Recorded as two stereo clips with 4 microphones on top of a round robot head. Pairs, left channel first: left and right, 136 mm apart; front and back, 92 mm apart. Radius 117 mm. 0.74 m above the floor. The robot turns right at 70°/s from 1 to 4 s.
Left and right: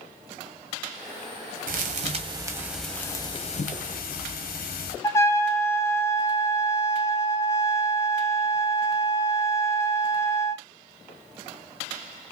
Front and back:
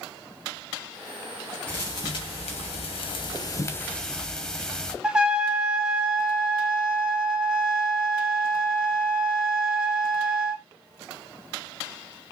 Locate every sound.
1.7 s a thud: 80° right, 0.7 m; by 4.9 s 80° left, 0.7 m
5.0 s a trumpet: 115° left, 0.9 m